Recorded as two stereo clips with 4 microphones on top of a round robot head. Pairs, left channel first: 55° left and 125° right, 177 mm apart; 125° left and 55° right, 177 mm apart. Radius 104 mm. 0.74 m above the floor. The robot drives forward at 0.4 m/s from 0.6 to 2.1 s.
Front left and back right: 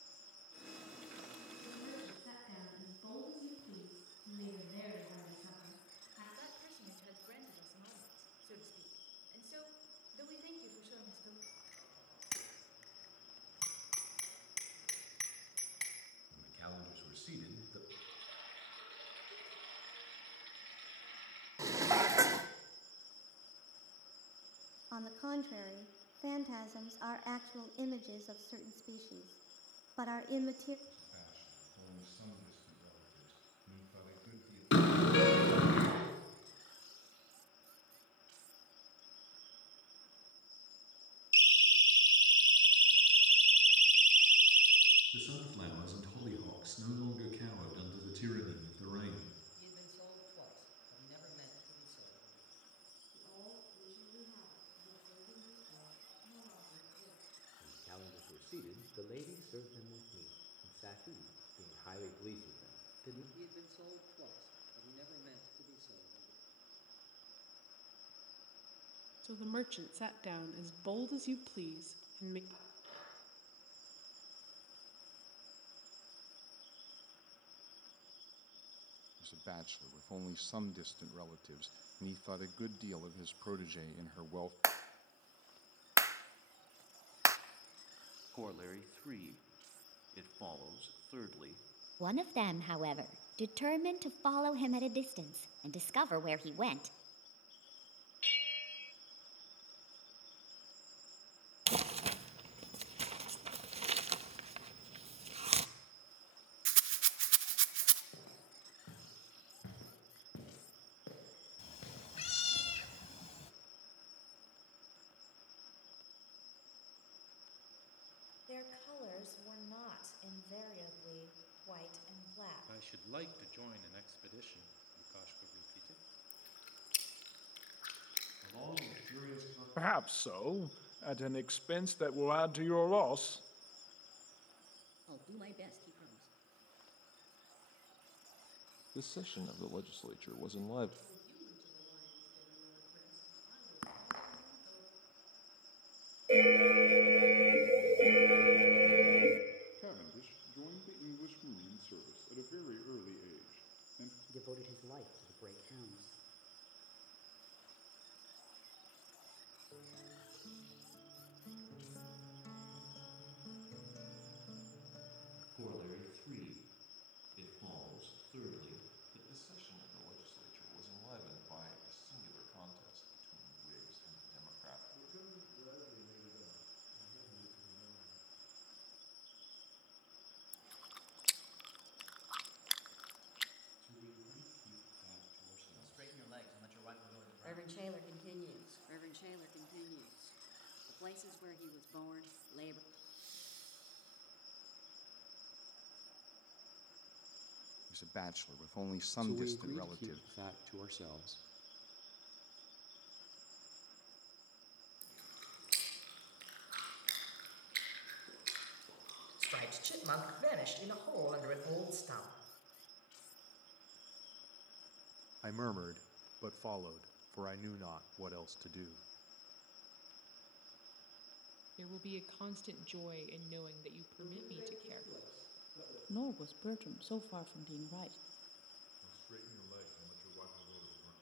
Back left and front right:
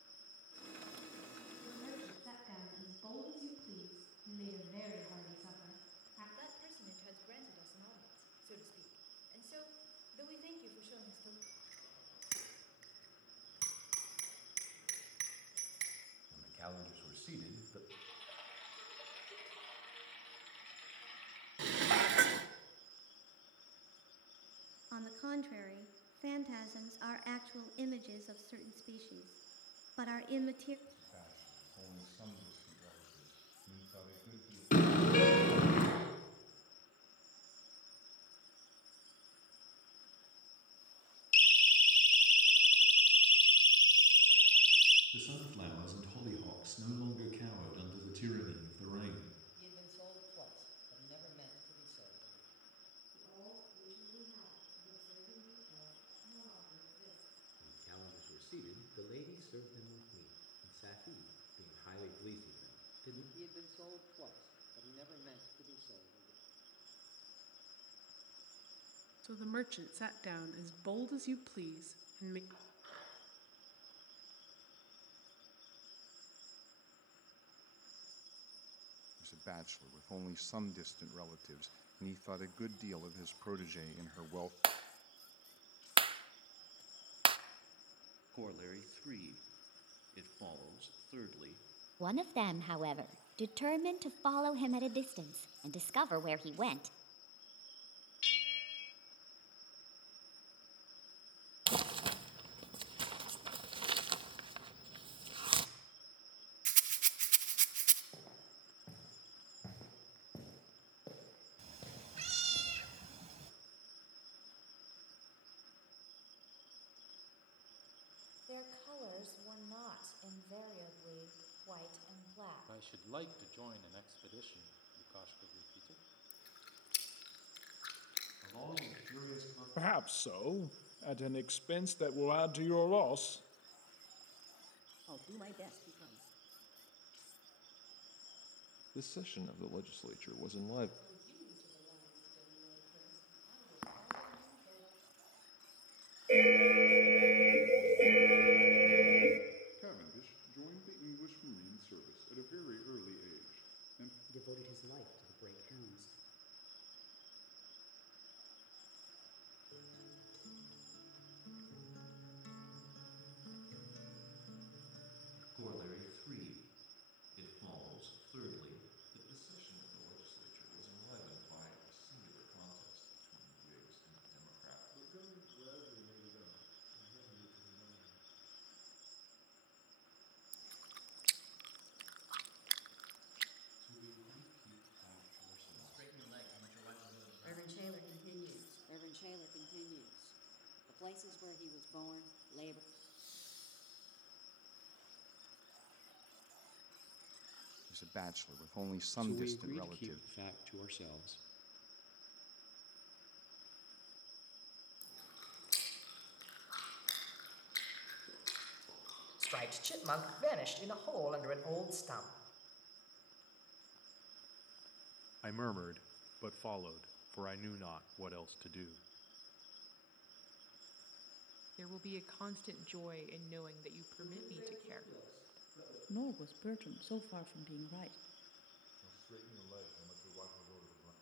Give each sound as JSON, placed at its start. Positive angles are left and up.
{"t": 1.6, "sound": "a woman speaking", "azimuth_deg": 40, "distance_m": 6.0}
{"t": 6.4, "sound": "a woman speaking", "azimuth_deg": -95, "distance_m": 4.0}
{"t": 11.4, "sound": "a bicycle bell", "azimuth_deg": -30, "distance_m": 4.0}
{"t": 16.3, "sound": "a man speaking", "azimuth_deg": -135, "distance_m": 4.5}
{"t": 17.9, "sound": "typing on a keyboard", "azimuth_deg": -150, "distance_m": 8.0}
{"t": 21.6, "sound": "dishes clattering", "azimuth_deg": -50, "distance_m": 1.2}
{"t": 24.9, "sound": "a woman speaking", "azimuth_deg": -55, "distance_m": 1.9}
{"t": 30.9, "sound": "a man speaking", "azimuth_deg": -125, "distance_m": 4.0}
{"t": 34.7, "sound": "a car horn", "azimuth_deg": 75, "distance_m": 5.0}
{"t": 41.3, "sound": "a siren", "azimuth_deg": 165, "distance_m": 4.0}
{"t": 45.1, "sound": "a man speaking", "azimuth_deg": -100, "distance_m": 5.5}
{"t": 49.6, "sound": "a man speaking", "azimuth_deg": 70, "distance_m": 5.0}
{"t": 53.1, "sound": "a woman speaking", "azimuth_deg": -5, "distance_m": 9.0}
{"t": 57.6, "sound": "a man speaking", "azimuth_deg": 135, "distance_m": 2.0}
{"t": 63.3, "sound": "a man speaking", "azimuth_deg": -140, "distance_m": 2.0}
{"t": 69.2, "sound": "a woman speaking", "azimuth_deg": -75, "distance_m": 1.2}
{"t": 72.5, "sound": "dishes clattering", "azimuth_deg": -70, "distance_m": 7.5}
{"t": 79.2, "sound": "a man speaking", "azimuth_deg": -105, "distance_m": 0.6}
{"t": 84.6, "sound": "a clap", "azimuth_deg": -70, "distance_m": 0.7}
{"t": 88.3, "sound": "a man speaking", "azimuth_deg": -45, "distance_m": 1.7}
{"t": 92.0, "sound": "a woman speaking", "azimuth_deg": -95, "distance_m": 0.7}
{"t": 98.2, "sound": "a bell", "azimuth_deg": 135, "distance_m": 0.5}
{"t": 101.7, "sound": "crumpling", "azimuth_deg": -100, "distance_m": 0.8}
{"t": 106.7, "sound": "a rattle", "azimuth_deg": -105, "distance_m": 0.7}
{"t": 108.1, "sound": "footsteps", "azimuth_deg": 40, "distance_m": 6.5}
{"t": 111.6, "sound": "a cat meowing", "azimuth_deg": 0, "distance_m": 1.2}
{"t": 118.5, "sound": "a woman speaking", "azimuth_deg": 5, "distance_m": 3.0}
{"t": 122.7, "sound": "a man speaking", "azimuth_deg": -115, "distance_m": 1.5}
{"t": 126.3, "sound": "chewing", "azimuth_deg": 100, "distance_m": 3.0}
{"t": 128.4, "sound": "a man speaking", "azimuth_deg": -175, "distance_m": 6.5}
{"t": 129.8, "sound": "a man speaking", "azimuth_deg": 135, "distance_m": 0.6}
{"t": 135.1, "sound": "a woman speaking", "azimuth_deg": -130, "distance_m": 1.7}
{"t": 138.9, "sound": "a man speaking", "azimuth_deg": 110, "distance_m": 0.6}
{"t": 141.0, "sound": "a woman speaking", "azimuth_deg": -115, "distance_m": 5.5}
{"t": 143.8, "sound": "a crack", "azimuth_deg": -140, "distance_m": 3.0}
{"t": 146.3, "sound": "an alarm", "azimuth_deg": -80, "distance_m": 1.6}
{"t": 149.8, "sound": "a man speaking", "azimuth_deg": 100, "distance_m": 1.5}
{"t": 154.3, "sound": "a man speaking", "azimuth_deg": 155, "distance_m": 2.0}
{"t": 159.7, "sound": "a guitar", "azimuth_deg": 130, "distance_m": 3.0}
{"t": 165.6, "sound": "a man speaking", "azimuth_deg": -75, "distance_m": 6.5}
{"t": 169.3, "sound": "a man speaking", "azimuth_deg": 145, "distance_m": 4.5}
{"t": 174.9, "sound": "a man speaking", "azimuth_deg": 20, "distance_m": 9.5}
{"t": 180.5, "sound": "chewing", "azimuth_deg": -35, "distance_m": 0.6}
{"t": 183.8, "sound": "a man speaking", "azimuth_deg": -75, "distance_m": 6.0}
{"t": 185.8, "sound": "a man speaking", "azimuth_deg": -35, "distance_m": 6.5}
{"t": 187.4, "sound": "a woman speaking", "azimuth_deg": 145, "distance_m": 4.0}
{"t": 188.9, "sound": "a woman speaking", "azimuth_deg": 70, "distance_m": 1.7}
{"t": 192.9, "sound": "laughter", "azimuth_deg": -160, "distance_m": 4.5}
{"t": 197.9, "sound": "a man speaking", "azimuth_deg": 0, "distance_m": 0.6}
{"t": 199.2, "sound": "a man speaking", "azimuth_deg": 170, "distance_m": 1.5}
{"t": 205.0, "sound": "chewing", "azimuth_deg": -165, "distance_m": 5.5}
{"t": 209.4, "sound": "a man speaking", "azimuth_deg": -145, "distance_m": 4.0}
{"t": 215.4, "sound": "a man speaking", "azimuth_deg": -165, "distance_m": 0.7}
{"t": 221.8, "sound": "a woman speaking", "azimuth_deg": -130, "distance_m": 1.1}
{"t": 224.2, "sound": "a man speaking", "azimuth_deg": 105, "distance_m": 9.5}
{"t": 226.1, "sound": "a woman speaking", "azimuth_deg": 105, "distance_m": 1.1}
{"t": 229.0, "sound": "a man speaking", "azimuth_deg": 55, "distance_m": 3.0}